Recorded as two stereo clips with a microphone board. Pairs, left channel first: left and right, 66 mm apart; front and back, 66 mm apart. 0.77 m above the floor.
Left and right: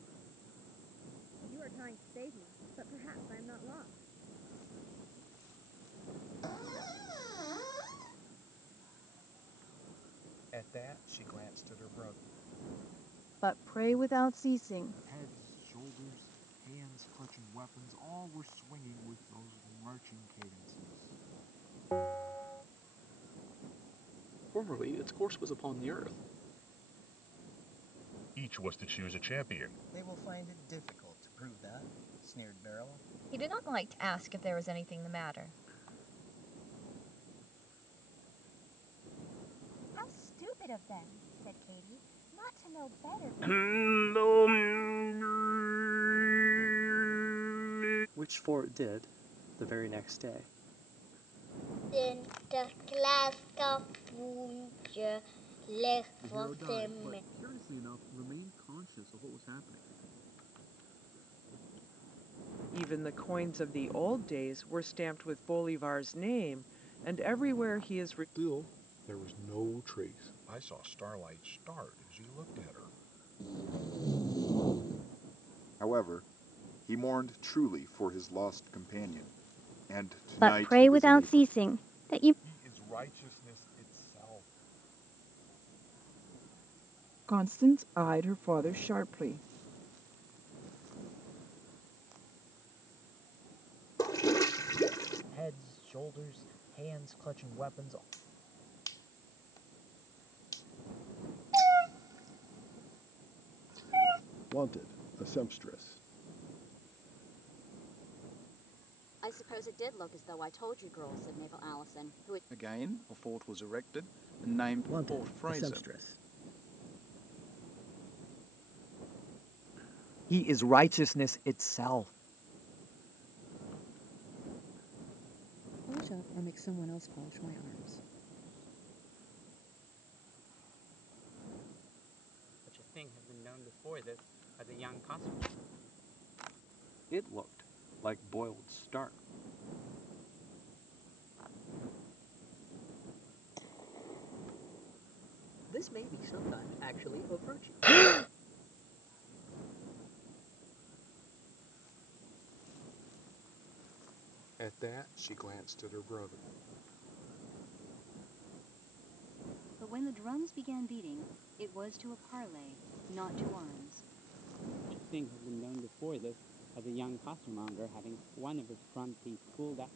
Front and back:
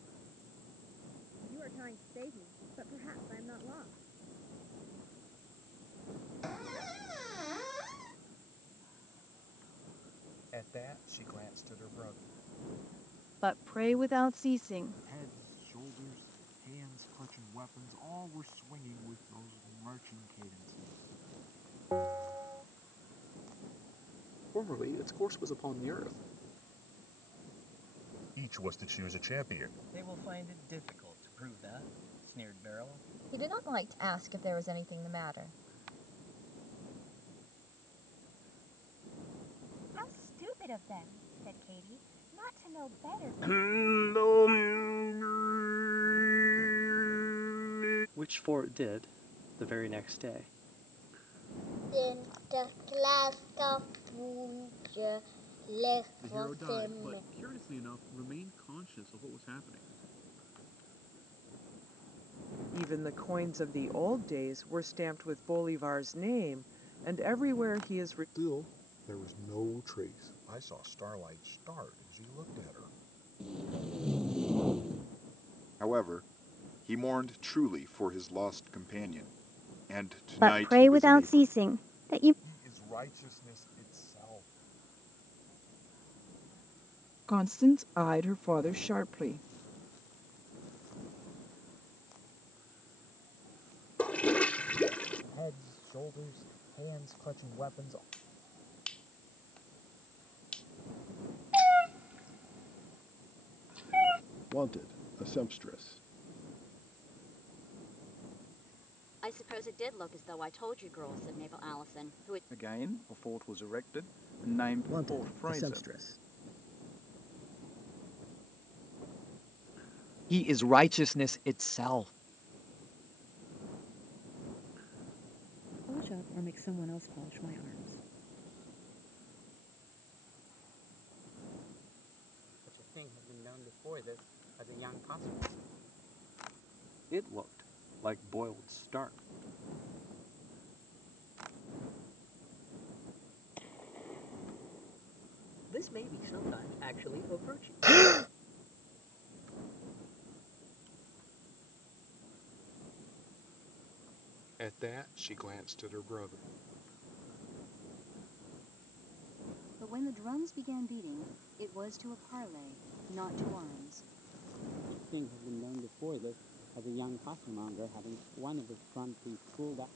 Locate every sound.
1.5 s a woman speaking: 135° right
6.4 s a squeak: 85° left
10.5 s a man speaking: 45° left
13.4 s a woman speaking: 100° left
15.1 s a man speaking: 130° right
21.9 s a bell: 145° left
24.5 s a man speaking: 20° left
28.4 s a man speaking: 155° left
29.9 s a man speaking: 125° left
33.3 s a woman speaking: straight behind
40.0 s a woman speaking: 130° left
43.4 s singing: 25° left
48.2 s a man speaking: 115° right
51.9 s singing: 170° left
56.2 s a man speaking: 80° right
62.7 s a woman speaking: 160° left
68.3 s a man speaking: 25° left
70.5 s a man speaking: 165° right
73.4 s tape being pulled: 100° left
75.8 s a man speaking: 90° left
80.4 s a woman speaking: 150° left
82.4 s a man speaking: 35° left
87.3 s a woman speaking: 105° right
94.0 s a toilet flushing: 70° left
95.3 s a man speaking: 5° left
98.1 s a finger snap: 75° left
101.5 s a cat meowing: 110° right
104.5 s a man speaking: 60° left
109.2 s a woman speaking: 75° left
112.5 s a man speaking: 5° left
114.9 s a man speaking: 140° right
120.3 s a man speaking: 80° left
125.9 s a woman speaking: 60° left
132.7 s a man speaking: 170° right
135.4 s tearing paper: 155° left
137.1 s a man speaking: 140° left
143.6 s a gunshot: 65° left
145.7 s a man speaking: 50° left
147.8 s a gasp: 150° left
154.6 s a man speaking: 100° left
159.8 s a woman speaking: 155° right
164.8 s a man speaking: 175° right